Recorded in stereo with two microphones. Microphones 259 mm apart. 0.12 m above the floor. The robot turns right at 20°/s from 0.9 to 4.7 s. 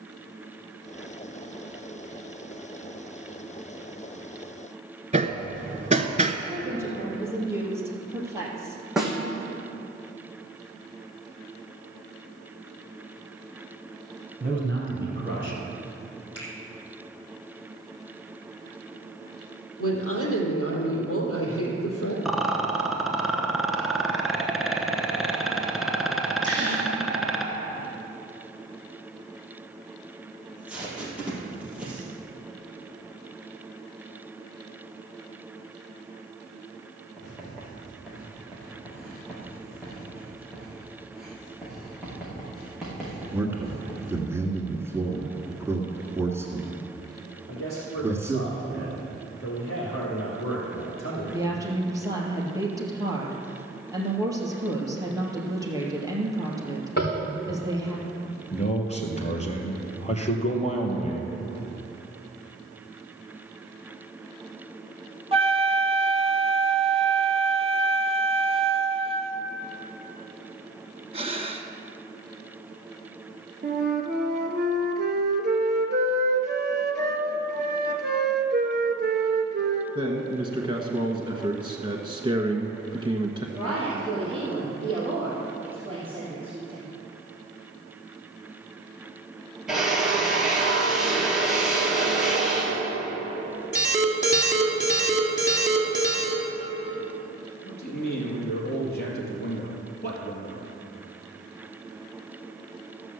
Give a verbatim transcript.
Intercom isn't used for class. That was not to be crushed. When I'm in the army, won't I hate the French? Martin demanded the floor croak hoarsely. I guess Frigate's soft yet, though we had hard enough work with a ton of it. The afternoon sun had baked it hard, and the horses' hooves had not obliterated any part of it, as they had. No, said Tarzan. I shall go my own way. Then Mister Caswell's efforts at staring became intense. Well, I have to go to England and be a lord, explained Senator Sweeten. What do you mean with your old gent at the window? What window?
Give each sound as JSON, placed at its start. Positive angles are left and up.
{"t": 5.1, "sound": "hammering", "side_deg": -30, "distance_m": 0.9}
{"t": 6.5, "sound": "a woman speaking", "side_deg": -10, "distance_m": 3.5}
{"t": 9.0, "sound": "a snare drum", "side_deg": 0, "distance_m": 2.5}
{"t": 14.4, "sound": "a man speaking", "side_deg": -35, "distance_m": 3.5}
{"t": 16.4, "sound": "a finger snap", "side_deg": 50, "distance_m": 5.0}
{"t": 19.8, "sound": "a woman speaking", "side_deg": 60, "distance_m": 3.5}
{"t": 22.2, "sound": "a rattle", "side_deg": 0, "distance_m": 1.2}
{"t": 26.4, "sound": "a gasp", "side_deg": -30, "distance_m": 5.0}
{"t": 30.4, "sound": "tape being pulled", "side_deg": -5, "distance_m": 3.5}
{"t": 37.2, "sound": "writing", "side_deg": 0, "distance_m": 5.5}
{"t": 43.3, "sound": "a man speaking", "side_deg": -10, "distance_m": 1.6}
{"t": 47.5, "sound": "a man speaking", "side_deg": 55, "distance_m": 3.5}
{"t": 51.3, "sound": "a woman speaking", "side_deg": -15, "distance_m": 2.5}
{"t": 57.0, "sound": "tapping", "side_deg": 40, "distance_m": 5.0}
{"t": 58.5, "sound": "a man speaking", "side_deg": 25, "distance_m": 2.5}
{"t": 65.3, "sound": "a flute", "side_deg": -25, "distance_m": 0.7}
{"t": 71.1, "sound": "breathing", "side_deg": -25, "distance_m": 1.2}
{"t": 73.6, "sound": "a flute", "side_deg": -40, "distance_m": 1.0}
{"t": 80.0, "sound": "a man speaking", "side_deg": -20, "distance_m": 1.1}
{"t": 83.5, "sound": "a woman speaking", "side_deg": -20, "distance_m": 3.5}
{"t": 89.7, "sound": "a drill", "side_deg": 0, "distance_m": 2.5}
{"t": 93.7, "sound": "an alarm", "side_deg": -30, "distance_m": 1.8}
{"t": 97.7, "sound": "a man speaking", "side_deg": 40, "distance_m": 3.5}